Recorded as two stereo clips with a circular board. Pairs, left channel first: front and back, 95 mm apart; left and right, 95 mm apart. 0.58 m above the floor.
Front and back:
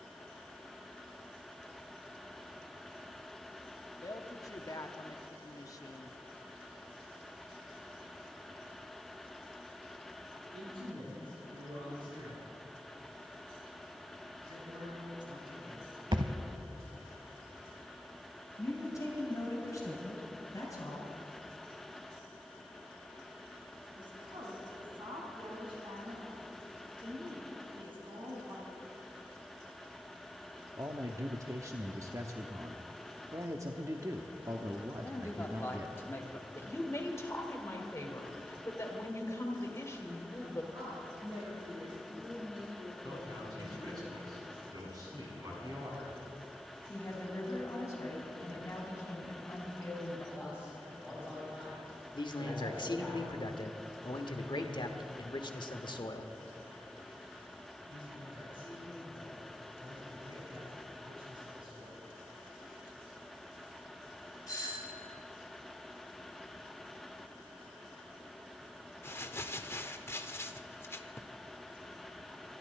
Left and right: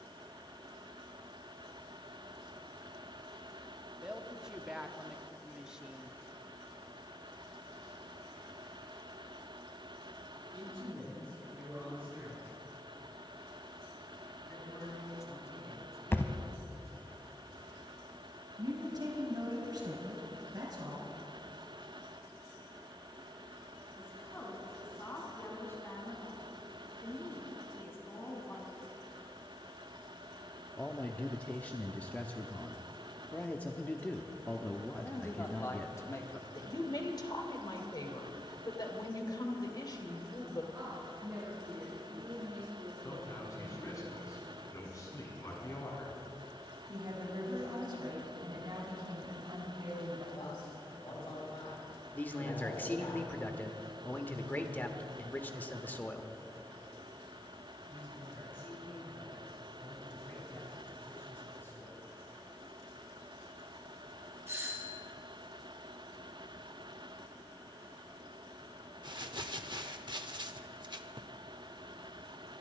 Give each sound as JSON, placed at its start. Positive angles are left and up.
{"t": 4.0, "sound": "a woman speaking", "azimuth_deg": -15, "distance_m": 0.9}
{"t": 10.5, "sound": "a man speaking", "azimuth_deg": -150, "distance_m": 7.0}
{"t": 14.5, "sound": "a man speaking", "azimuth_deg": 145, "distance_m": 4.5}
{"t": 16.1, "sound": "a thud", "azimuth_deg": 150, "distance_m": 0.9}
{"t": 18.6, "sound": "a man speaking", "azimuth_deg": -50, "distance_m": 3.5}
{"t": 23.9, "sound": "a woman speaking", "azimuth_deg": 155, "distance_m": 5.0}
{"t": 30.8, "sound": "a man speaking", "azimuth_deg": 155, "distance_m": 0.8}
{"t": 35.0, "sound": "a man speaking", "azimuth_deg": 50, "distance_m": 1.5}
{"t": 36.5, "sound": "a woman speaking", "azimuth_deg": 55, "distance_m": 2.0}
{"t": 40.7, "sound": "a woman speaking", "azimuth_deg": -135, "distance_m": 6.0}
{"t": 43.0, "sound": "a man speaking", "azimuth_deg": 140, "distance_m": 6.0}
{"t": 46.9, "sound": "a woman speaking", "azimuth_deg": -65, "distance_m": 4.5}
{"t": 50.4, "sound": "a man speaking", "azimuth_deg": 100, "distance_m": 4.0}
{"t": 52.1, "sound": "a man speaking", "azimuth_deg": 20, "distance_m": 1.3}
{"t": 57.9, "sound": "a man speaking", "azimuth_deg": 155, "distance_m": 6.5}
{"t": 64.5, "sound": "a doorbell", "azimuth_deg": -40, "distance_m": 2.0}
{"t": 69.0, "sound": "crumpling", "azimuth_deg": -60, "distance_m": 0.7}